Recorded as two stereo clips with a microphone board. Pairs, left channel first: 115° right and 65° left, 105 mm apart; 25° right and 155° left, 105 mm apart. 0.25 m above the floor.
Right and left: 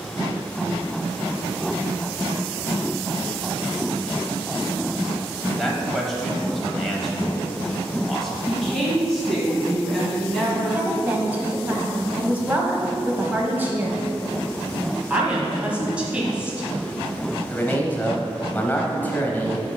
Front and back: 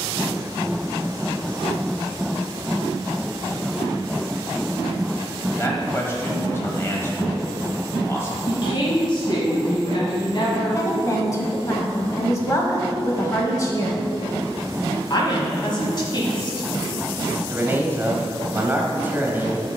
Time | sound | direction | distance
5.6 | a man speaking | 30° right | 1.1 m
8.5 | a woman speaking | 25° right | 1.4 m
10.7 | a woman speaking | 10° left | 1.2 m
15.1 | a woman speaking | 5° right | 1.6 m
17.5 | a man speaking | 160° right | 1.0 m